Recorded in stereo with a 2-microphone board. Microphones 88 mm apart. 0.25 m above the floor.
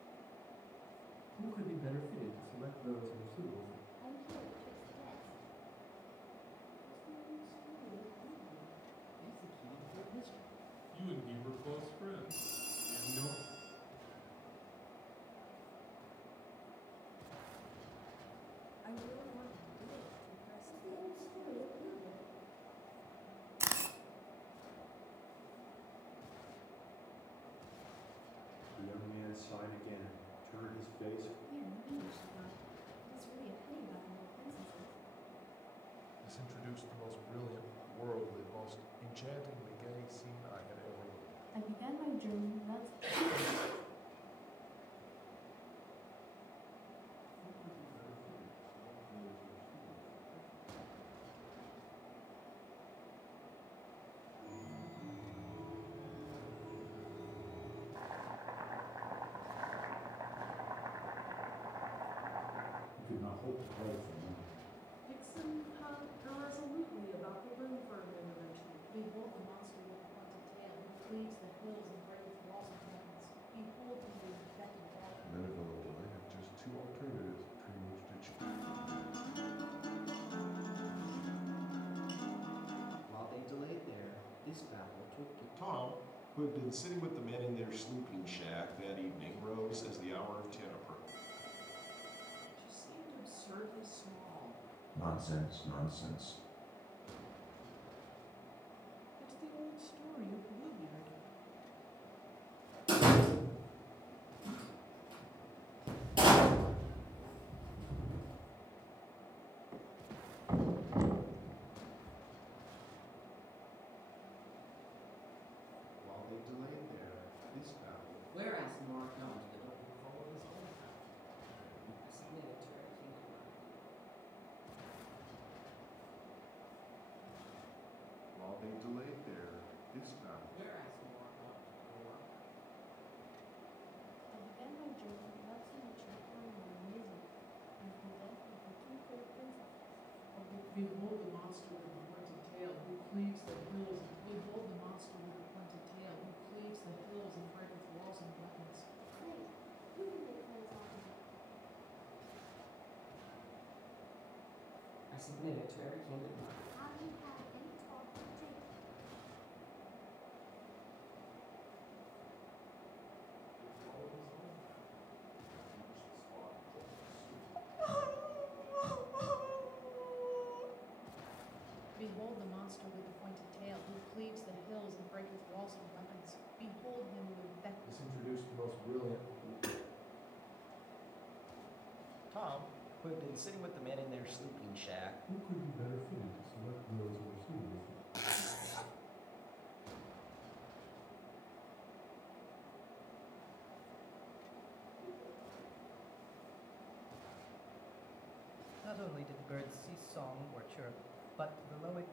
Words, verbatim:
Who could be better fitted to select those who are suitable? I'm here to fix the test. He's the key to good history. You and he were close friends. And no. I really want to do it because it's the old story of Gilbert. The young man sighed again, turned his face. We're in the village, though. It's really a pity about all the princesses. This introduced the most brilliant, worldly, most enchantingly gay scene I had ever looked at. I began my journey without... Could not hope to play for them. Hickson talked irresolutely about the room for a minute or two. Behold the monster with the haunted tail who cleaves the hills and breaks walls of mountains. Behold the infected dog. Men of Illinois have just two alternatives between which to choose. While they delayed there, this battle took place. Tom, who had been sitting with the men in their sleeping shack that evening, rose as the hour of ten approached. Absurdly small. Nonsense, nonsense. It's the old story of Bluebeard. While they delayed there, this battle. Where asked Nora come to the door and follow his own house? I submitted to her. While they delayed there, this battle. Where asked more about the door? I began my journey without so much recording or amazement as the death of the two fair princesses. Behold the monster with the pointed tail who cleaves the hills. Behold the monster with the pointed tail who cleaves the hills and breaketh walls and mountains. Great. Who do they play talking about? I submitted to every candid mind. How do you have any talk to drink? Behold the monster with the pointed tail who cleaves the hills and breaketh walls and weapons. Behold him with that. This introduced the most brilliant. Tom, who had been sitting with the men in their sleeping shack. Who could be better fitted to select those who are suitable? Not only did the birds cease song or chirp, but the low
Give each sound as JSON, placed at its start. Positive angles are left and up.
{"t": 1.4, "sound": "a man speaking", "side_deg": 20, "distance_m": 1.4}
{"t": 4.0, "sound": "a woman speaking", "side_deg": 10, "distance_m": 3.5}
{"t": 6.8, "sound": "a woman speaking", "side_deg": 50, "distance_m": 3.0}
{"t": 9.2, "sound": "a man speaking", "side_deg": 70, "distance_m": 3.0}
{"t": 10.9, "sound": "a man speaking", "side_deg": -5, "distance_m": 3.5}
{"t": 12.3, "sound": "a phone ringing", "side_deg": -5, "distance_m": 3.0}
{"t": 18.8, "sound": "a woman speaking", "side_deg": 30, "distance_m": 1.2}
{"t": 20.7, "sound": "a woman speaking", "side_deg": -70, "distance_m": 5.0}
{"t": 23.6, "sound": "a camera shutter", "side_deg": -30, "distance_m": 0.8}
{"t": 28.8, "sound": "a man speaking", "side_deg": 75, "distance_m": 4.5}
{"t": 31.5, "sound": "a woman speaking", "side_deg": 5, "distance_m": 3.0}
{"t": 36.2, "sound": "a man speaking", "side_deg": 0, "distance_m": 1.1}
{"t": 41.5, "sound": "a woman speaking", "side_deg": -25, "distance_m": 1.8}
{"t": 43.0, "sound": "a splash", "side_deg": -30, "distance_m": 6.0}
{"t": 47.4, "sound": "a man speaking", "side_deg": 10, "distance_m": 3.0}
{"t": 54.4, "sound": "a chime", "side_deg": -45, "distance_m": 5.0}
{"t": 58.0, "sound": "chopping", "side_deg": -45, "distance_m": 1.0}
{"t": 63.0, "sound": "a man speaking", "side_deg": -55, "distance_m": 4.0}
{"t": 65.1, "sound": "a woman speaking", "side_deg": 20, "distance_m": 3.5}
{"t": 68.9, "sound": "a woman speaking", "side_deg": -30, "distance_m": 5.5}
{"t": 75.2, "sound": "a man speaking", "side_deg": 5, "distance_m": 1.2}
{"t": 78.4, "sound": "a guitar", "side_deg": 60, "distance_m": 1.5}
{"t": 83.1, "sound": "a man speaking", "side_deg": 65, "distance_m": 2.5}
{"t": 85.6, "sound": "a man speaking", "side_deg": 5, "distance_m": 2.0}
{"t": 91.1, "sound": "a ringtone", "side_deg": -35, "distance_m": 1.6}
{"t": 92.6, "sound": "a woman speaking", "side_deg": -60, "distance_m": 2.5}
{"t": 95.0, "sound": "a man speaking", "side_deg": 50, "distance_m": 2.5}
{"t": 99.2, "sound": "a woman speaking", "side_deg": -10, "distance_m": 1.5}
{"t": 102.9, "sound": "a door slam", "side_deg": -65, "distance_m": 3.5}
{"t": 109.7, "sound": "a thud", "side_deg": -40, "distance_m": 0.8}
{"t": 116.0, "sound": "a man speaking", "side_deg": -55, "distance_m": 3.5}
{"t": 118.3, "sound": "a woman speaking", "side_deg": -60, "distance_m": 2.5}
{"t": 119.8, "sound": "a man speaking", "side_deg": -45, "distance_m": 5.0}
{"t": 122.0, "sound": "a man speaking", "side_deg": -60, "distance_m": 4.0}
{"t": 128.3, "sound": "a man speaking", "side_deg": -20, "distance_m": 2.0}
{"t": 130.5, "sound": "a woman speaking", "side_deg": -50, "distance_m": 5.0}
{"t": 134.3, "sound": "a woman speaking", "side_deg": 10, "distance_m": 1.6}
{"t": 140.7, "sound": "a woman speaking", "side_deg": -10, "distance_m": 2.5}
{"t": 144.2, "sound": "a woman speaking", "side_deg": -65, "distance_m": 2.5}
{"t": 149.1, "sound": "a woman speaking", "side_deg": -30, "distance_m": 2.0}
{"t": 155.1, "sound": "a man speaking", "side_deg": 45, "distance_m": 1.5}
{"t": 156.7, "sound": "a woman speaking", "side_deg": 35, "distance_m": 2.0}
{"t": 163.6, "sound": "a man speaking", "side_deg": -65, "distance_m": 4.5}
{"t": 167.6, "sound": "crying", "side_deg": 15, "distance_m": 1.0}
{"t": 172.0, "sound": "a woman speaking", "side_deg": 10, "distance_m": 1.4}
{"t": 177.8, "sound": "a man speaking", "side_deg": -40, "distance_m": 6.5}
{"t": 179.6, "sound": "hammering", "side_deg": 50, "distance_m": 3.5}
{"t": 182.3, "sound": "a man speaking", "side_deg": -15, "distance_m": 1.1}
{"t": 185.3, "sound": "a man speaking", "side_deg": 55, "distance_m": 4.0}
{"t": 188.2, "sound": "a zipper", "side_deg": 40, "distance_m": 0.9}
{"t": 195.0, "sound": "laughter", "side_deg": -70, "distance_m": 6.5}
{"t": 198.8, "sound": "a man speaking", "side_deg": -15, "distance_m": 0.9}